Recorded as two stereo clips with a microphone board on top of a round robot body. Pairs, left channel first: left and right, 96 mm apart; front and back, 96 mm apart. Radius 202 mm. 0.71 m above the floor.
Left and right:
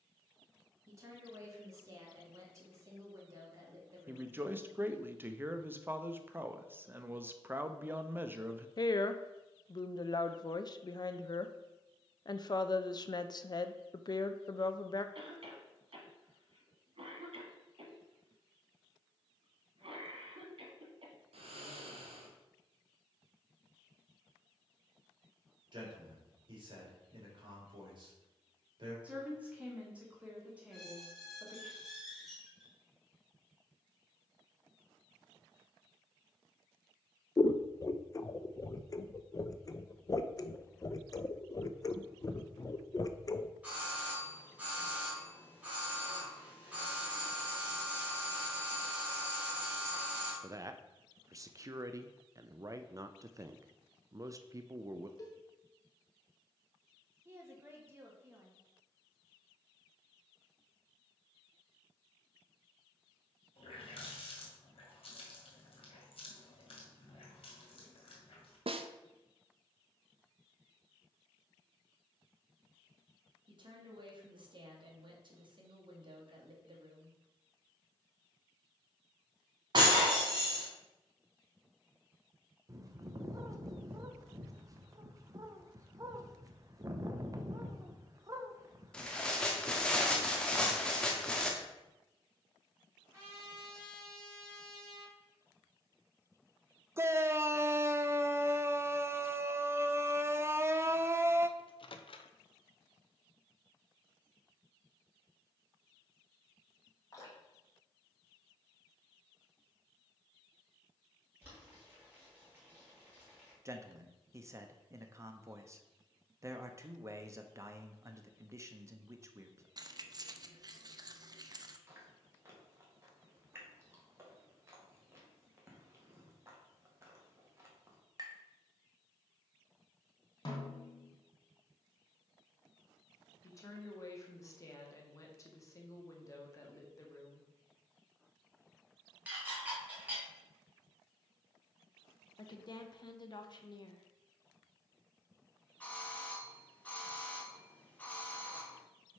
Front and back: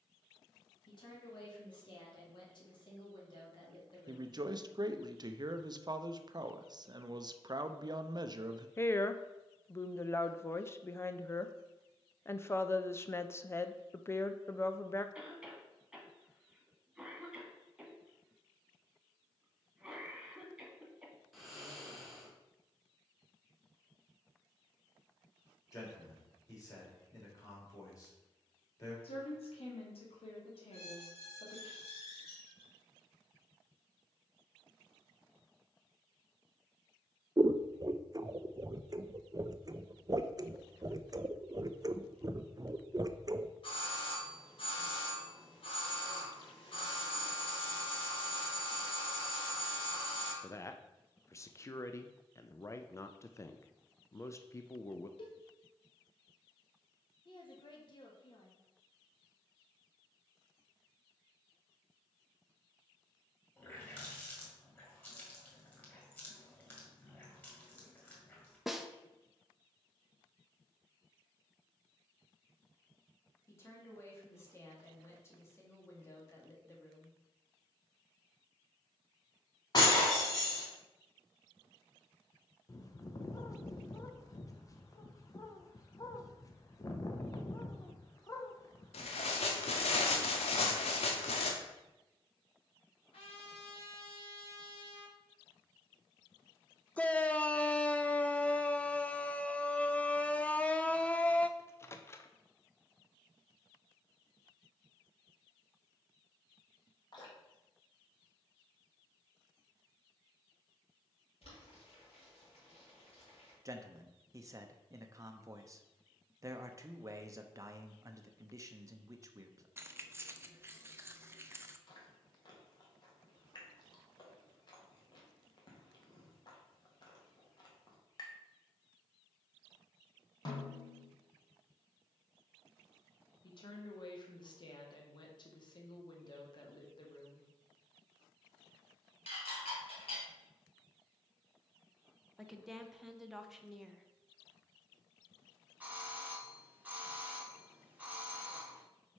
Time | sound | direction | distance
0.9 | a woman speaking | 30° right | 2 m
4.1 | a man speaking | 150° right | 0.6 m
8.8 | a woman speaking | 60° left | 0.6 m
15.2 | a cough | 100° right | 1.7 m
21.3 | snoring | 90° right | 1.2 m
25.7 | a man speaking | 55° right | 3 m
29.0 | a woman speaking | 15° right | 1.7 m
30.7 | a squeak | straight ahead | 1.2 m
37.4 | scissors | 135° left | 0.5 m
43.6 | a doorbell | 15° right | 2.5 m
50.4 | a man speaking | 45° right | 0.5 m
55.2 | a cowbell | 35° left | 0.6 m
57.2 | a woman speaking | 25° right | 1.5 m
63.6 | a running tap | 70° left | 2 m
68.7 | a snare drum | 95° right | 0.6 m
73.5 | a woman speaking | 60° right | 2.0 m
79.7 | breaking glass | 50° right | 0.9 m
82.7 | a bird | 45° right | 0.9 m
88.9 | tearing paper | 10° left | 0.6 m
93.1 | a trumpet | 25° right | 2.5 m
97.0 | a shout | 60° right | 0.6 m
101.6 | a microwave | 65° left | 0.6 m
107.1 | dripping | 40° left | 2.5 m
111.4 | boiling | 20° right | 3 m
113.7 | a man speaking | 135° right | 0.8 m
119.8 | keys jangling | 120° right | 0.7 m
121.9 | chewing | 30° right | 1.9 m
128.2 | tapping | 45° right | 1.2 m
130.4 | a snare drum | 45° left | 0.9 m
133.4 | a woman speaking | 35° left | 1.5 m
139.3 | dishes clattering | 15° right | 2 m
142.4 | a woman speaking | 95° left | 1.0 m
145.8 | a doorbell | 140° left | 1.4 m